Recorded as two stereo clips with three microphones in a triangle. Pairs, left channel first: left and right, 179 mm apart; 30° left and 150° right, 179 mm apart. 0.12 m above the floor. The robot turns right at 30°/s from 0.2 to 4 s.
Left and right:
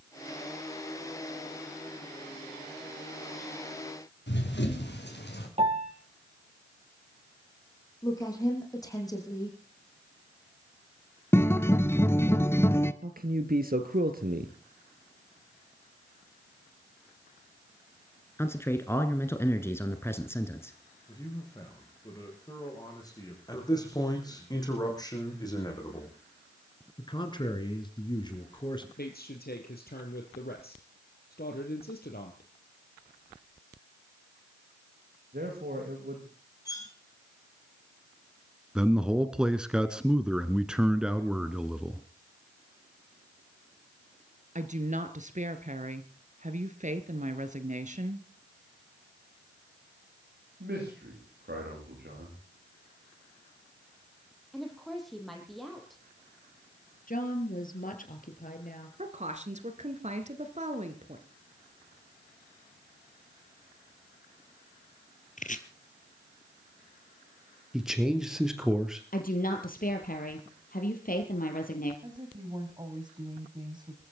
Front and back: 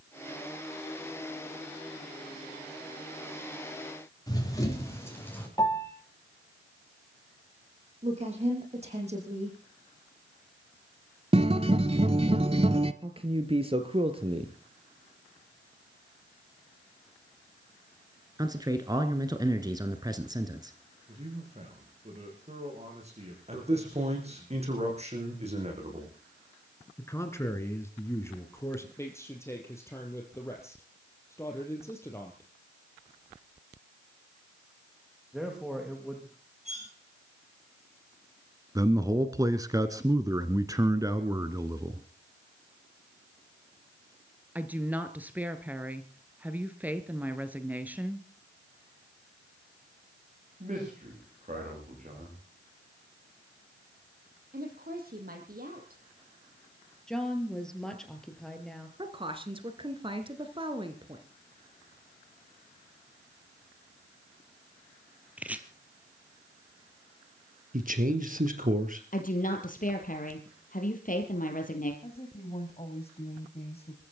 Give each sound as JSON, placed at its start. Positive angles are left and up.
{"t": 4.3, "sound": "running footsteps", "azimuth_deg": 100, "distance_m": 5.5}
{"t": 5.6, "sound": "a piano", "azimuth_deg": -40, "distance_m": 2.5}
{"t": 8.0, "sound": "a woman speaking", "azimuth_deg": 160, "distance_m": 6.5}
{"t": 11.3, "sound": "a guitar", "azimuth_deg": 165, "distance_m": 0.7}
{"t": 13.0, "sound": "a man speaking", "azimuth_deg": -100, "distance_m": 2.0}
{"t": 18.4, "sound": "a man speaking", "azimuth_deg": 155, "distance_m": 1.3}
{"t": 21.1, "sound": "a man speaking", "azimuth_deg": 160, "distance_m": 6.5}
{"t": 23.5, "sound": "a man speaking", "azimuth_deg": 155, "distance_m": 5.5}
{"t": 27.0, "sound": "a man speaking", "azimuth_deg": 80, "distance_m": 1.9}
{"t": 29.0, "sound": "a man speaking", "azimuth_deg": 105, "distance_m": 2.5}
{"t": 35.3, "sound": "a man speaking", "azimuth_deg": -65, "distance_m": 6.0}
{"t": 36.6, "sound": "cutlery clinking", "azimuth_deg": 160, "distance_m": 4.0}
{"t": 38.8, "sound": "a man speaking", "azimuth_deg": -170, "distance_m": 1.1}
{"t": 44.5, "sound": "a woman speaking", "azimuth_deg": -70, "distance_m": 1.7}
{"t": 50.6, "sound": "a man speaking", "azimuth_deg": -105, "distance_m": 9.5}
{"t": 54.5, "sound": "a woman speaking", "azimuth_deg": 180, "distance_m": 4.5}
{"t": 57.1, "sound": "a woman speaking", "azimuth_deg": 115, "distance_m": 3.0}
{"t": 59.0, "sound": "a woman speaking", "azimuth_deg": -105, "distance_m": 2.0}
{"t": 65.4, "sound": "chopping", "azimuth_deg": 130, "distance_m": 1.3}
{"t": 67.7, "sound": "a man speaking", "azimuth_deg": 180, "distance_m": 2.5}
{"t": 69.1, "sound": "a woman speaking", "azimuth_deg": 60, "distance_m": 2.5}
{"t": 72.0, "sound": "a woman speaking", "azimuth_deg": -25, "distance_m": 5.0}